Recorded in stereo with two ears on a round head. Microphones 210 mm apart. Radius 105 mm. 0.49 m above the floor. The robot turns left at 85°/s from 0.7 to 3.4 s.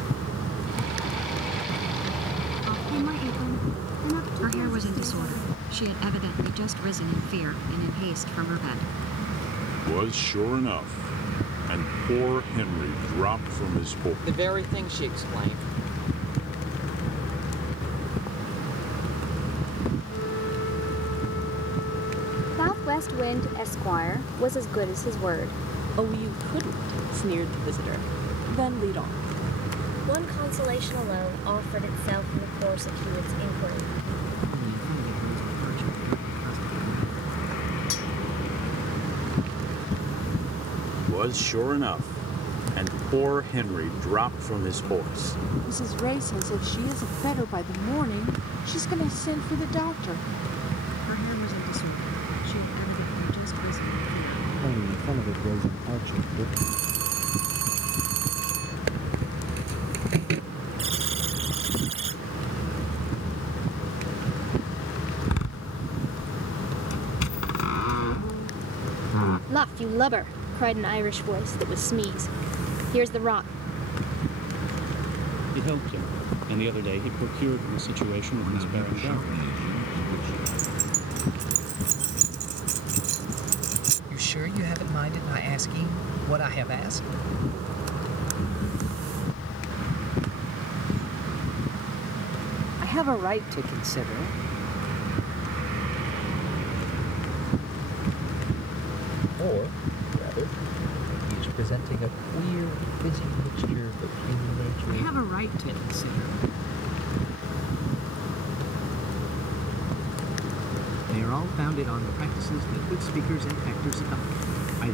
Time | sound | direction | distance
2.7 | a woman speaking | 135° right | ?
4.4 | a woman speaking | 75° right (ahead or behind) | ?
9.7 | a man speaking | 25° right (ahead or behind) | ?
14.2 | a woman speaking | 20° right (ahead or behind) | ?
20.1 | a flute | 55° left (ahead or behind) | ?
22.6 | a woman speaking | 15° left (ahead or behind) | ?
26.0 | a woman speaking | 25° right (ahead or behind) | ?
30.1 | a woman speaking | 45° right (ahead or behind) | ?
34.5 | a man speaking | 60° right (ahead or behind) | ?
37.9 | cutlery clinking | 65° left (ahead or behind) | ?
40.9 | a man speaking | 15° right (ahead or behind) | ?
45.7 | a woman speaking | 20° left (ahead or behind) | ?
51.1 | a woman speaking | 75° left (ahead or behind) | ?
54.6 | a man speaking | 15° right (ahead or behind) | ?
56.6 | a phone ringing | 85° right | ?
58.9 | a squeak | 55° right (ahead or behind) | ?
60.8 | a buzzer | 30° right (ahead or behind) | ?
65.2 | a door slam | 70° left (ahead or behind) | ?
69.5 | a woman speaking | 25° right (ahead or behind) | ?
75.5 | a man speaking | 45° right (ahead or behind) | ?
78.4 | a man speaking | 80° right | ?
80.5 | keys jangling | 50° right (ahead or behind) | ?
84.1 | a man speaking | 50° right (ahead or behind) | ?
88.4 | knocking | 45° left (ahead or behind) | ?
92.8 | a man speaking | 15° right (ahead or behind) | ?
99.4 | a man speaking | 35° left (ahead or behind) | ?
104.9 | a man speaking | 60° left (ahead or behind) | ?
111.1 | a man speaking | centre (ahead or behind) | ?